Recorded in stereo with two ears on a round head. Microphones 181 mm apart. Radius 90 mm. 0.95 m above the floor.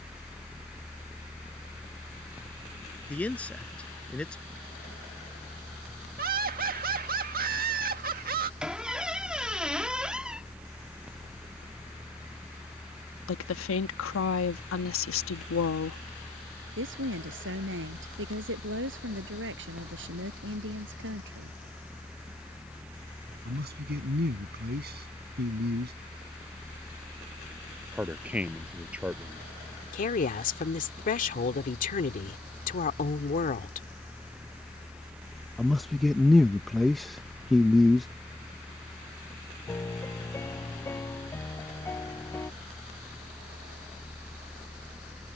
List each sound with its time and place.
3.1 s a man speaking: 5° left (ahead or behind)
6.2 s laughter: 45° right (ahead or behind)
8.6 s a squeak: 5° right (ahead or behind)
13.3 s a woman speaking: 70° left (ahead or behind)
16.8 s a woman speaking: 60° right (ahead or behind)
23.4 s a man speaking: 50° right (ahead or behind)
27.9 s a man speaking: 5° right (ahead or behind)
29.9 s a woman speaking: 40° left (ahead or behind)
35.6 s a man speaking: centre (ahead or behind)
39.7 s a piano: 10° left (ahead or behind)